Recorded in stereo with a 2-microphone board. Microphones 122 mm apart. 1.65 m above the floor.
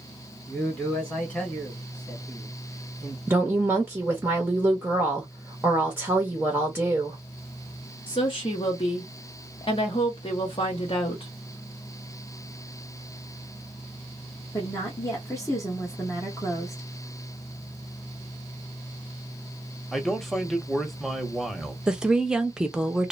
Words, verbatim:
You do as I tell you, said he. In Don't you monkey with my Lulu girl, or I'll tell you what I'll do. So she will be, and I hope they will find it out. But not yet for Susan was the matter closed. I don't find it worth my while. The three young people were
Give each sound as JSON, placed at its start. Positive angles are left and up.
{"t": 0.5, "sound": "a man speaking", "side_deg": 10, "distance_m": 1.7}
{"t": 3.3, "sound": "a woman speaking", "side_deg": -15, "distance_m": 0.7}
{"t": 8.1, "sound": "a woman speaking", "side_deg": 45, "distance_m": 0.8}
{"t": 14.5, "sound": "a woman speaking", "side_deg": 25, "distance_m": 1.1}
{"t": 19.9, "sound": "a man speaking", "side_deg": 0, "distance_m": 0.8}
{"t": 21.9, "sound": "a woman speaking", "side_deg": -5, "distance_m": 0.7}